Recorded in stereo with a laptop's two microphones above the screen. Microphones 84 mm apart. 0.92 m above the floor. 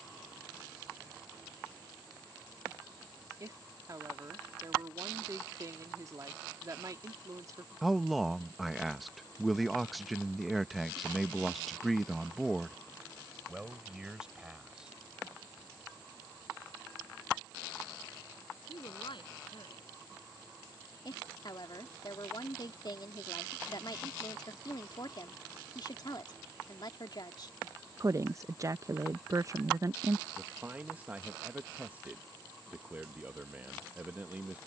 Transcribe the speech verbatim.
If, however, there were one big thing in his life that might influence her... How long, I asked, will the oxygen in the air tanks enable us to breathe on board? Twelve years past. He would like her. If, however, there were one big thing in his life that might influence her feeling toward him, he should tell it, and let her judge. Puddings, ejaculated Bertram with an imp... The finest I have ever tested, declared the other man, evidently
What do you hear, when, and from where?
3.4 s a woman speaking: 40° right (ahead or behind)
7.8 s a man speaking: centre (ahead or behind)
13.5 s a man speaking: 10° right (ahead or behind)
18.7 s a woman speaking: 70° left (ahead or behind)
21.1 s a woman speaking: 60° left (ahead or behind)
28.0 s a woman speaking: 40° right (ahead or behind)
30.4 s a man speaking: 20° right (ahead or behind)